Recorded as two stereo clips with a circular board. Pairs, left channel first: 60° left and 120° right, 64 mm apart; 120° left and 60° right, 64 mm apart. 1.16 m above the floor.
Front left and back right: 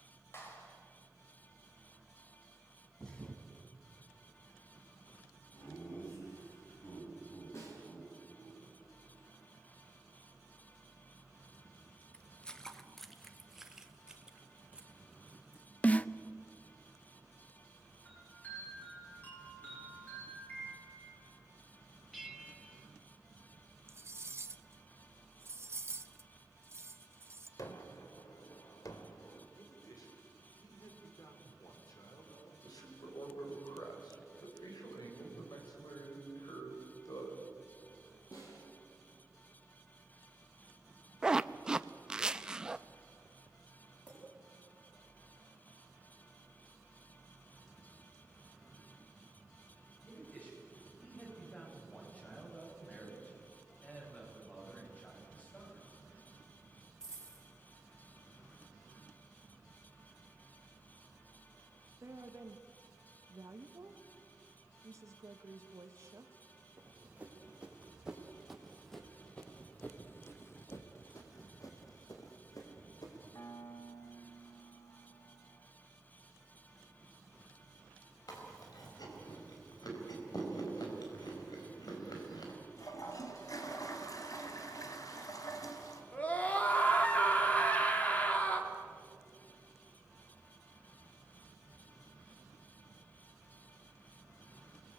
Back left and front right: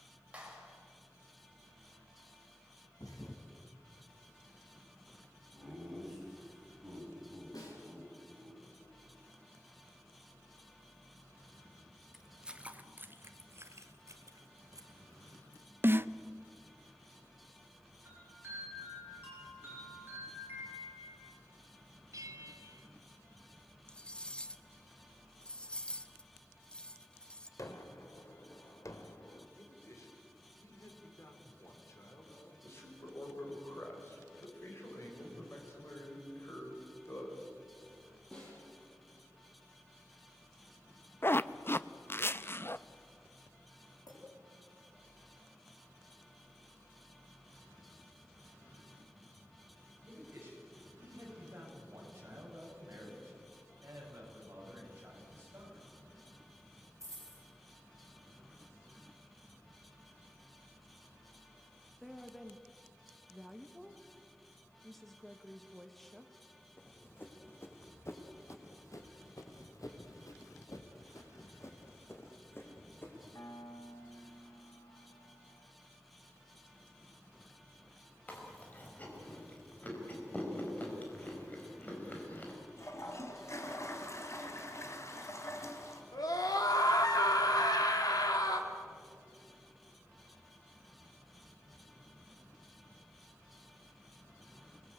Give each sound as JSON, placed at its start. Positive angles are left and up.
{"t": 0.3, "sound": "a clap", "azimuth_deg": 10, "distance_m": 4.5}
{"t": 3.0, "sound": "a thud", "azimuth_deg": 135, "distance_m": 4.0}
{"t": 5.5, "sound": "laughter", "azimuth_deg": 20, "distance_m": 7.5}
{"t": 7.5, "sound": "a snare drum", "azimuth_deg": 100, "distance_m": 7.5}
{"t": 12.1, "sound": "footsteps", "azimuth_deg": 20, "distance_m": 1.2}
{"t": 15.8, "sound": "a snare drum", "azimuth_deg": -10, "distance_m": 0.5}
{"t": 18.1, "sound": "a chime", "azimuth_deg": -5, "distance_m": 10.0}
{"t": 22.1, "sound": "a bell", "azimuth_deg": -30, "distance_m": 1.8}
{"t": 23.9, "sound": "cutlery clinking", "azimuth_deg": -165, "distance_m": 0.7}
{"t": 27.6, "sound": "a gunshot", "azimuth_deg": 85, "distance_m": 2.0}
{"t": 29.6, "sound": "a man speaking", "azimuth_deg": 80, "distance_m": 4.5}
{"t": 32.6, "sound": "a man speaking", "azimuth_deg": 70, "distance_m": 6.0}
{"t": 38.3, "sound": "a snare drum", "azimuth_deg": 45, "distance_m": 10.0}
{"t": 41.2, "sound": "a zipper", "azimuth_deg": 165, "distance_m": 0.6}
{"t": 44.1, "sound": "a clink", "azimuth_deg": 125, "distance_m": 7.0}
{"t": 50.0, "sound": "a man speaking", "azimuth_deg": -5, "distance_m": 8.5}
{"t": 57.0, "sound": "a dropped coin", "azimuth_deg": -20, "distance_m": 9.0}
{"t": 62.0, "sound": "a woman speaking", "azimuth_deg": -155, "distance_m": 1.6}
{"t": 66.8, "sound": "running footsteps", "azimuth_deg": 175, "distance_m": 4.5}
{"t": 73.3, "sound": "a piano", "azimuth_deg": 90, "distance_m": 3.0}
{"t": 78.3, "sound": "chewing", "azimuth_deg": 55, "distance_m": 5.0}
{"t": 82.8, "sound": "a toilet flushing", "azimuth_deg": 80, "distance_m": 2.5}
{"t": 86.1, "sound": "a scream", "azimuth_deg": 125, "distance_m": 3.5}